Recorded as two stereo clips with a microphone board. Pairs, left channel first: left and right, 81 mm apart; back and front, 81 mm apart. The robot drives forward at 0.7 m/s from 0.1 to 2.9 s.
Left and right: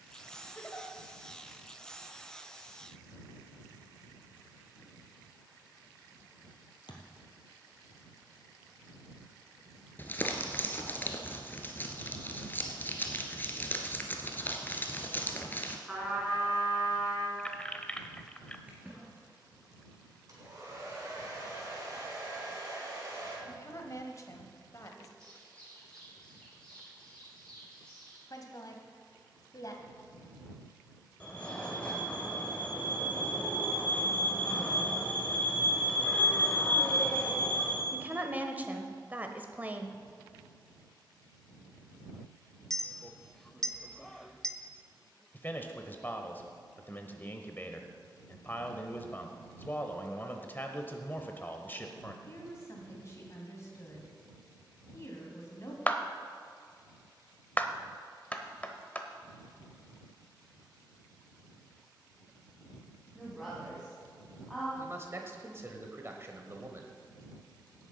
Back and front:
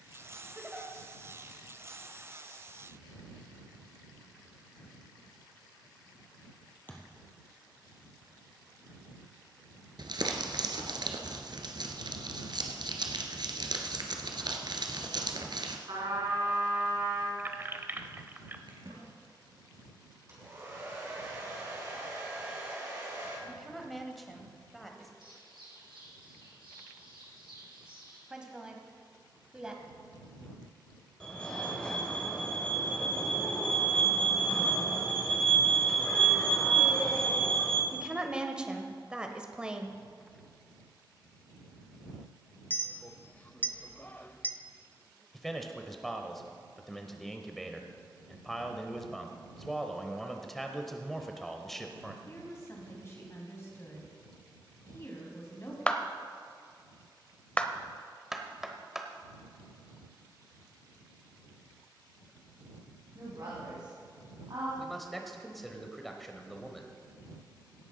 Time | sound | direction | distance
0.6 | a giggle | 50° left | 1.4 m
6.9 | a thud | 115° left | 1.8 m
10.0 | crumpling | 25° left | 1.1 m
15.9 | a trumpet | 10° right | 3 m
17.4 | keys jangling | 25° left | 0.7 m
18.7 | a splash | 20° right | 3.5 m
20.3 | a hair dryer | 45° right | 3 m
23.5 | a woman speaking | 90° left | 1.2 m
25.2 | a bird | 10° left | 4 m
28.3 | a woman speaking | 75° left | 1.4 m
31.2 | a fire alarm | 130° left | 1.8 m
37.9 | a woman speaking | 60° right | 0.9 m
42.7 | a clink | 165° left | 0.5 m
45.3 | a man speaking | 95° left | 0.9 m
52.3 | a woman speaking | 135° left | 2.5 m
55.9 | a clap | 125° left | 0.7 m
58.3 | knocking | 75° left | 1.0 m
63.1 | a woman speaking | straight ahead | 2.5 m
64.8 | a man speaking | 95° right | 1.0 m